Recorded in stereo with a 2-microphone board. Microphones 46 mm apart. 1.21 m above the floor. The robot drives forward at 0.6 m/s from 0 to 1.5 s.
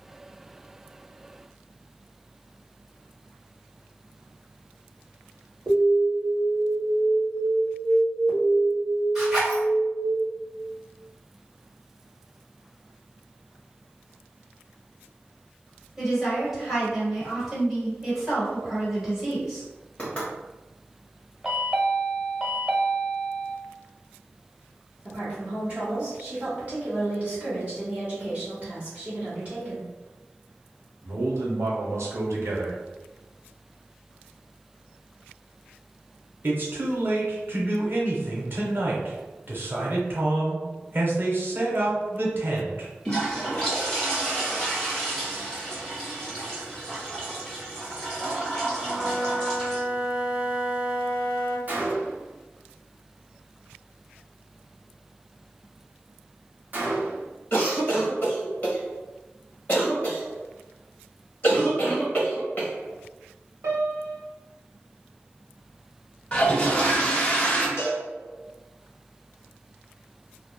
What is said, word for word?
The desire to hide them may often be itself a part of the disease. Apart from home troubles, she felt particularly discouraged in the educational task she had undertaken. Mold and model must go together. It's too late to do anything tonight, decided Tom as they set up the tent.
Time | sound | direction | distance
5.7 | an alarm | 10° right (ahead or behind) | 1.4 m
9.2 | a zipper | 5° right (ahead or behind) | 1.2 m
16.0 | a woman speaking | 5° right (ahead or behind) | 1.7 m
20.0 | knocking | 25° left (ahead or behind) | 1.0 m
21.4 | a chime | 20° right (ahead or behind) | 1.0 m
25.1 | a woman speaking | 30° right (ahead or behind) | 1.3 m
31.0 | a man speaking | 70° right (ahead or behind) | 0.9 m
36.4 | a man speaking | 45° right (ahead or behind) | 0.7 m
43.0 | a toilet flushing | 15° left (ahead or behind) | 1.4 m
48.8 | a flute | 15° right (ahead or behind) | 1.0 m
51.7 | a gunshot | 35° right (ahead or behind) | 0.6 m
57.5 | a cough | 30° left (ahead or behind) | 0.9 m
63.6 | a piano | 80° right | 0.6 m
66.3 | a toilet flushing | 25° left (ahead or behind) | 0.5 m
67.8 | a cowbell | 55° left (ahead or behind) | 0.9 m